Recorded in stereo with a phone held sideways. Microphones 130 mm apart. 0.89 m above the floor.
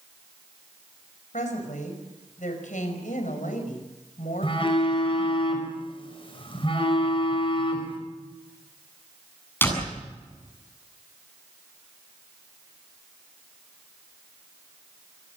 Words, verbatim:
Presently, there came in a lady, more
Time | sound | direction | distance
1.3 | a woman speaking | 75° left (ahead or behind) | 5.5 m
4.4 | a phone buzzing | 45° left (ahead or behind) | 5.5 m
9.6 | a door slam | 15° left (ahead or behind) | 7 m